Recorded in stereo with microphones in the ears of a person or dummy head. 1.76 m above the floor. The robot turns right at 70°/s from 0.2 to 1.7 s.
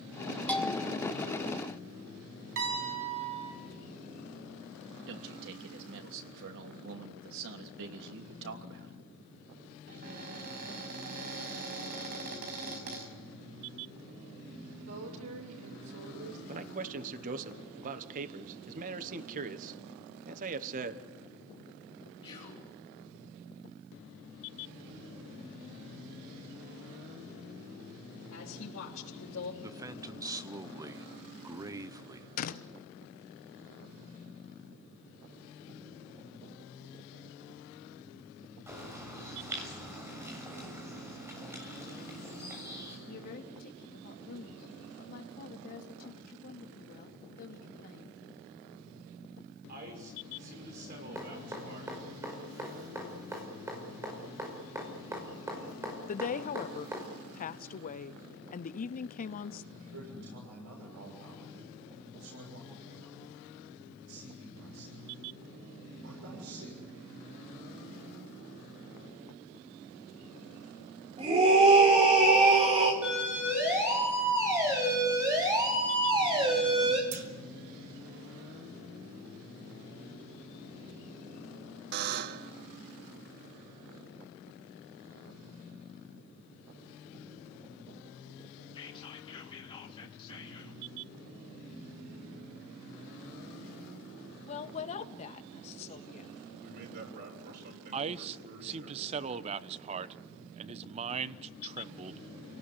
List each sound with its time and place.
0.5 s a bell: 170° left, 1.7 m; by 1.0 s 155° right, 1.7 m
2.6 s a piano: 60° right (ahead or behind), 4 m
5.1 s a man speaking: 70° right (ahead or behind), 3 m
9.9 s a cupboard door: 50° right (ahead or behind), 5 m
14.9 s a woman speaking: 85° right, 7.5 m
16.5 s a man speaking: 50° right (ahead or behind), 1.3 m
22.2 s whispering: 30° left (ahead or behind), 3.5 m
28.3 s a woman speaking: 85° left, 3.5 m
29.6 s a man speaking: 20° right (ahead or behind), 0.8 m
32.4 s a door slam: 50° left (ahead or behind), 1.0 m
38.7 s a bird: 10° right (ahead or behind), 6.5 m
43.1 s a woman speaking: 55° left (ahead or behind), 2.5 m
49.7 s a man speaking: 50° right (ahead or behind), 7 m
51.1 s dripping: 15° right (ahead or behind), 5.5 m
56.1 s a woman speaking: 45° left (ahead or behind), 0.8 m
59.7 s a man speaking: 85° right, 7 m
71.2 s a scream: 30° right (ahead or behind), 5.5 m
73.0 s a siren: 10° right (ahead or behind), 7 m; by 77.0 s 30° right (ahead or behind), 4 m
77.1 s a clunk: 65° right (ahead or behind), 3.5 m
81.9 s a buzzer: 50° right (ahead or behind), 0.6 m
88.8 s whispering: 25° left (ahead or behind), 2.0 m
94.5 s a woman speaking: 40° left (ahead or behind), 1.7 m
96.6 s a man speaking: 70° right (ahead or behind), 6.5 m
97.9 s a man speaking: 35° right (ahead or behind), 1.0 m